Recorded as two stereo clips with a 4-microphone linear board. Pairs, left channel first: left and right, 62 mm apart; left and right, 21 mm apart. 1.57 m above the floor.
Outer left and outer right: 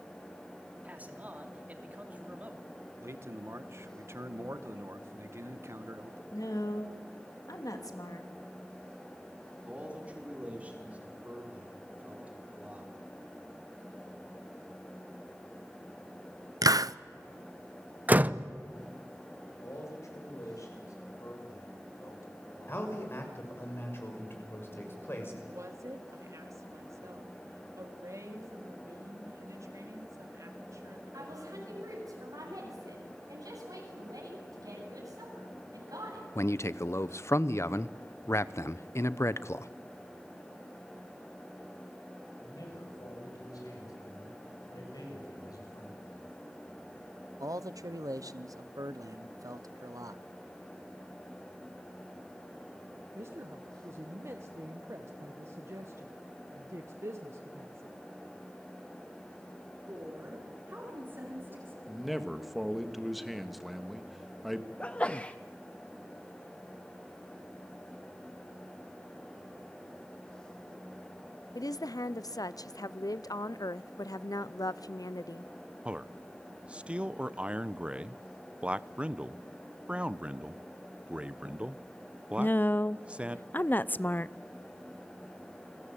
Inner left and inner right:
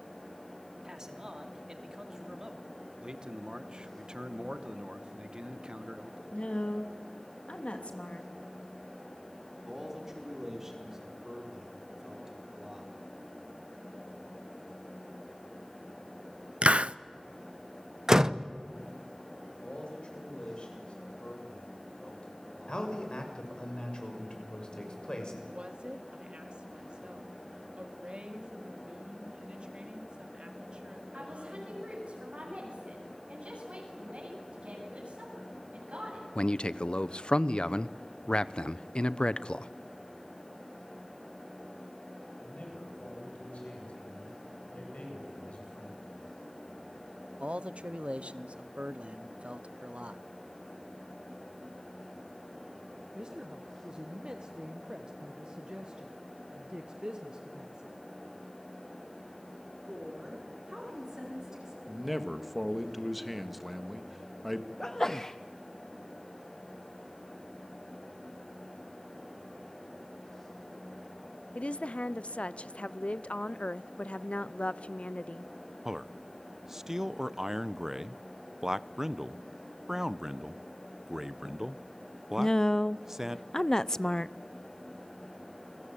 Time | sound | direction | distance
0.8 | a man speaking | 25° right (ahead or behind) | 3 m
3.0 | a man speaking | 45° right (ahead or behind) | 1.6 m
6.3 | a woman speaking | 75° left (ahead or behind) | 3 m
9.7 | a man speaking | 25° right (ahead or behind) | 5 m
16.6 | a hiss | 80° right | 0.5 m
18.1 | a door slam | 25° right (ahead or behind) | 0.7 m
19.6 | a man speaking | 55° left (ahead or behind) | 7.5 m
22.7 | a man speaking | 40° left (ahead or behind) | 6 m
25.5 | a woman speaking | 60° right (ahead or behind) | 3.5 m
31.1 | a woman speaking | 85° right | 8 m
36.4 | a man speaking | 50° left (ahead or behind) | 0.8 m
42.4 | a man speaking | 85° left | 9 m
47.4 | a man speaking | 70° right (ahead or behind) | 0.9 m
53.1 | a woman speaking | 45° right (ahead or behind) | 1.3 m
59.9 | a woman speaking | 35° right (ahead or behind) | 5 m
61.9 | a man speaking | centre (ahead or behind) | 1.6 m
64.8 | a sneeze | 20° left (ahead or behind) | 0.6 m
71.5 | a woman speaking | 90° left | 0.6 m
75.8 | a man speaking | 20° right (ahead or behind) | 0.7 m
82.4 | a woman speaking | 30° left (ahead or behind) | 0.5 m